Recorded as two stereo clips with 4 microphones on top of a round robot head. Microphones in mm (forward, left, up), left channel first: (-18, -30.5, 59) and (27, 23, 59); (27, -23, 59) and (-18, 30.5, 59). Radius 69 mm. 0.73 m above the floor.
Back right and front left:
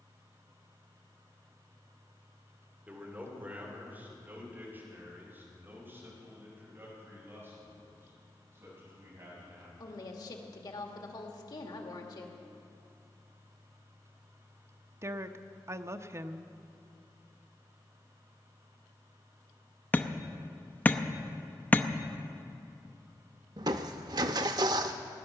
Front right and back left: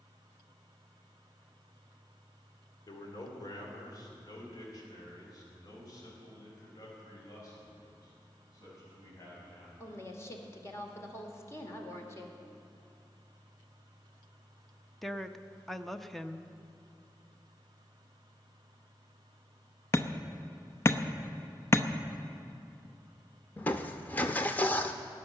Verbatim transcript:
There were no grammars, no dictionaries, no simple introductory lesson books, such as we have now. Only a shift to get off with a whole skin, I warrant you. Derek, I love him.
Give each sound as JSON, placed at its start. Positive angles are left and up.
{"t": 2.9, "sound": "a man speaking", "azimuth_deg": -20, "distance_m": 2.5}
{"t": 9.8, "sound": "a woman speaking", "azimuth_deg": -100, "distance_m": 2.0}
{"t": 15.0, "sound": "a woman speaking", "azimuth_deg": 35, "distance_m": 0.7}
{"t": 19.9, "sound": "hammering", "azimuth_deg": -75, "distance_m": 0.8}
{"t": 23.6, "sound": "crushing", "azimuth_deg": 20, "distance_m": 0.5}